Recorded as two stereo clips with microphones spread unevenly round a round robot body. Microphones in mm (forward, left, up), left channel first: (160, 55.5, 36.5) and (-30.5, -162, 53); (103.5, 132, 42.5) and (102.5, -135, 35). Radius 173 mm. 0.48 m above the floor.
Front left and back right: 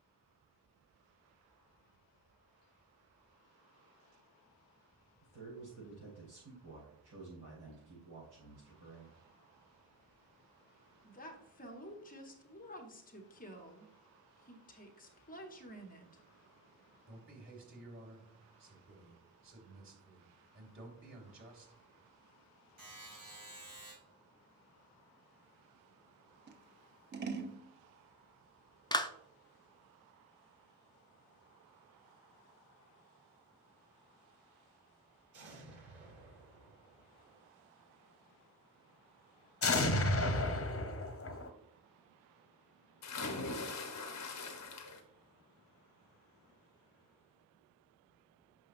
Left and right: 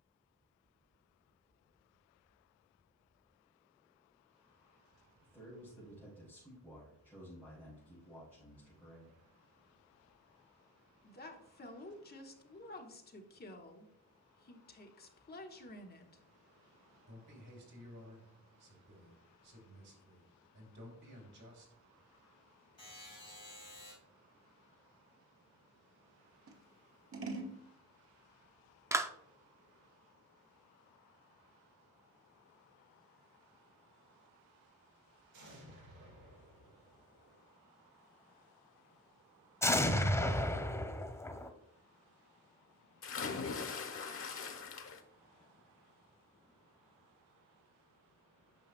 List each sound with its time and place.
5.2 s a man speaking: 175° right, 4 m
11.0 s a woman speaking: 70° left, 1.0 m
17.1 s a man speaking: 85° right, 2.5 m
22.8 s a buzzer: 165° left, 4 m
26.5 s scissors: 80° right, 0.9 m
28.9 s a clap: 15° right, 0.6 m
35.3 s an explosion: 95° right, 3.5 m
39.6 s an explosion: 10° left, 0.8 m
43.0 s a splash: 55° left, 0.9 m